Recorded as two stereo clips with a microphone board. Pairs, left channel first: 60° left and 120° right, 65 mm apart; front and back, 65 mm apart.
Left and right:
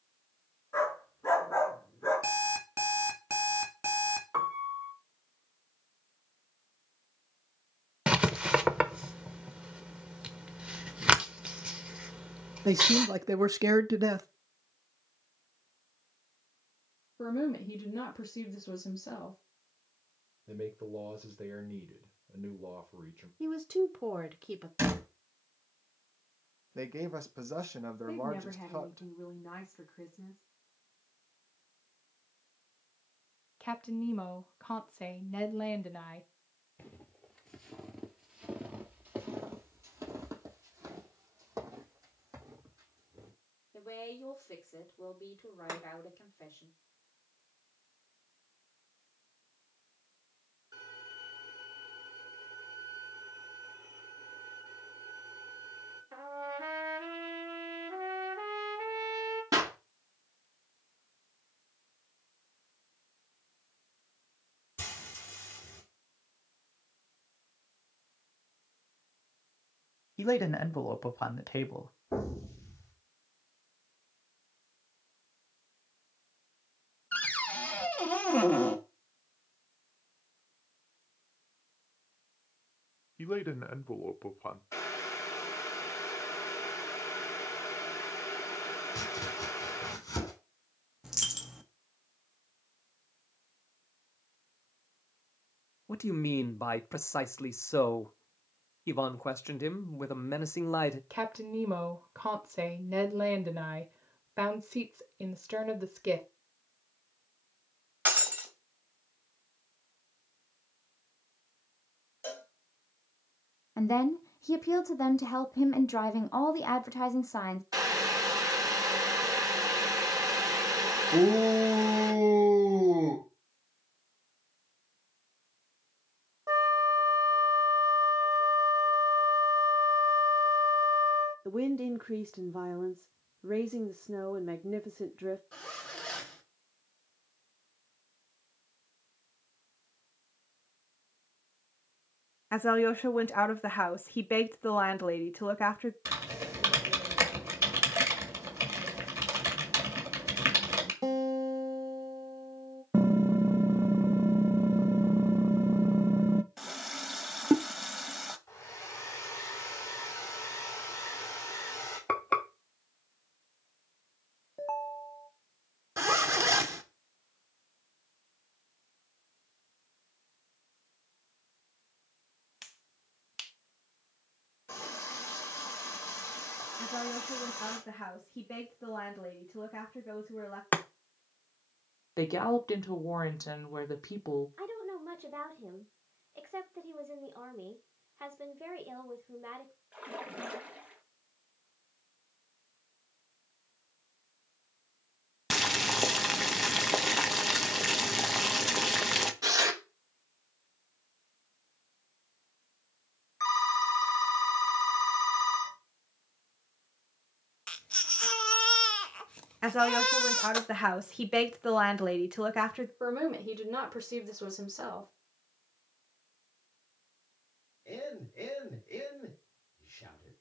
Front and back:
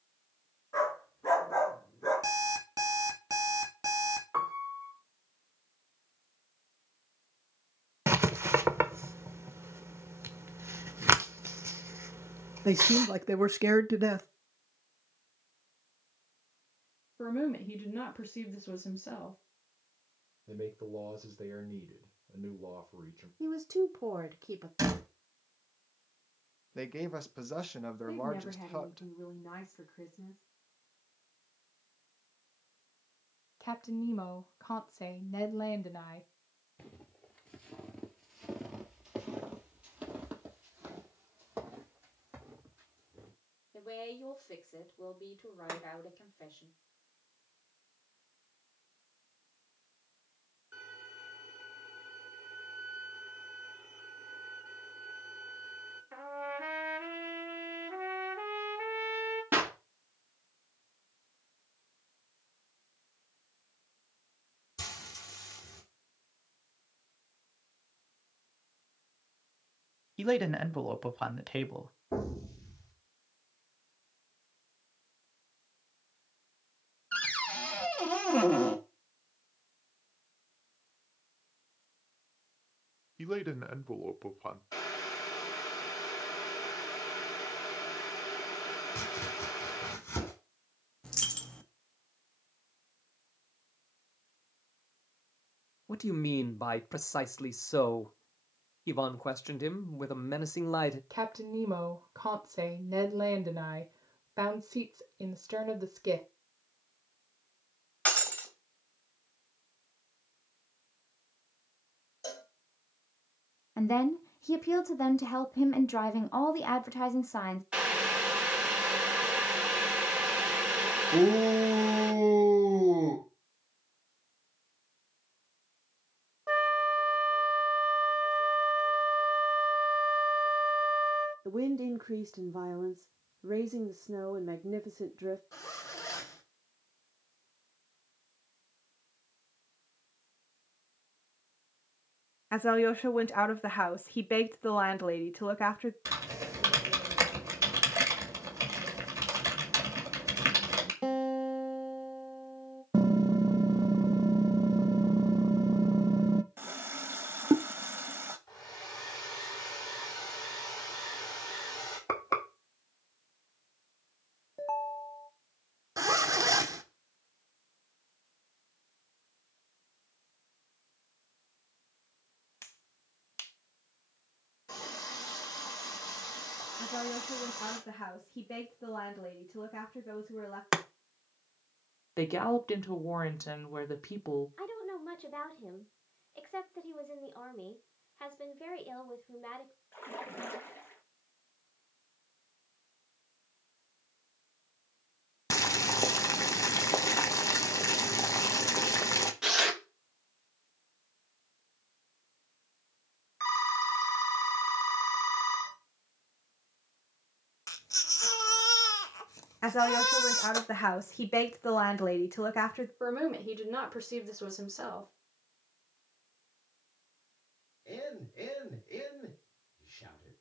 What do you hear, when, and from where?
0.7 s a dog barking: 15° left, 4.5 m
2.2 s an alarm clock: 160° right, 2 m
4.3 s a piano: 140° right, 2 m
8.1 s writing: 175° left, 0.9 m
12.7 s a man speaking: 140° right, 0.6 m
17.2 s a woman speaking: 50° left, 2.5 m
20.5 s a man speaking: 155° right, 1.3 m
23.4 s a woman speaking: 175° right, 0.8 m
24.8 s a door slam: 160° right, 1.7 m
26.8 s a man speaking: 95° right, 1.1 m
28.1 s a woman speaking: 5° left, 2 m
33.6 s a woman speaking: 10° right, 1.2 m
36.8 s footsteps: 25° left, 1.8 m; by 43.3 s 125° right, 4.5 m
43.7 s a woman speaking: 15° left, 4.5 m
45.7 s chopping: 130° right, 4 m
50.7 s a violin: 125° right, 4.5 m
56.1 s a trumpet: 120° right, 4.5 m
59.5 s a clap: 125° right, 1.8 m
64.8 s frying: 5° left, 3.5 m
70.2 s a man speaking: 95° left, 0.8 m
72.1 s an explosion: 15° left, 3 m
77.1 s a cupboard door: 35° left, 1.1 m
83.2 s a man speaking: 95° left, 0.6 m
84.7 s boiling: 20° left, 2 m
89.0 s chopping: 40° left, 3.5 m
91.0 s a dropped coin: 55° right, 0.9 m
95.9 s a man speaking: 25° left, 0.7 m
101.1 s a woman speaking: 165° right, 1.1 m
108.0 s breaking glass: 65° right, 2.5 m
112.2 s a cowbell: straight ahead, 1.6 m
113.8 s a woman speaking: 35° left, 0.8 m
117.7 s boiling: 105° right, 2 m
121.1 s a shout: 160° right, 1.5 m
126.5 s a flute: 105° right, 0.8 m
131.4 s a woman speaking: 175° right, 0.6 m
135.5 s a zipper: 15° right, 2 m
142.5 s a woman speaking: 35° left, 0.6 m
146.1 s typing on a keyboard: 150° right, 2.0 m
151.0 s a guitar: 110° right, 1.1 m
152.9 s typing on a keyboard: 175° right, 0.6 m
156.6 s a running tap: 160° left, 1.0 m
158.5 s a hair dryer: 15° left, 5 m
162.1 s frying: 5° right, 1.7 m
164.6 s a ringtone: 30° left, 1.0 m
166.0 s a zipper: 160° right, 1.0 m
172.6 s a finger snap: 35° right, 1.1 m
174.7 s a running tap: 10° left, 5 m
176.8 s a woman speaking: straight ahead, 2.5 m
180.7 s chopping: 105° left, 0.6 m
182.2 s a woman speaking: 40° left, 1.1 m
184.6 s a woman speaking: 70° right, 2 m
189.9 s a splash: 55° right, 1.8 m
195.5 s boiling: 30° right, 0.9 m
199.4 s tearing paper: 100° right, 1.7 m
203.4 s a phone ringing: 30° left, 3 m
207.7 s a baby crying: 15° right, 0.8 m
209.6 s a woman speaking: 45° right, 1.5 m
213.0 s a woman speaking: 135° right, 3 m
217.8 s a man speaking: 15° left, 5 m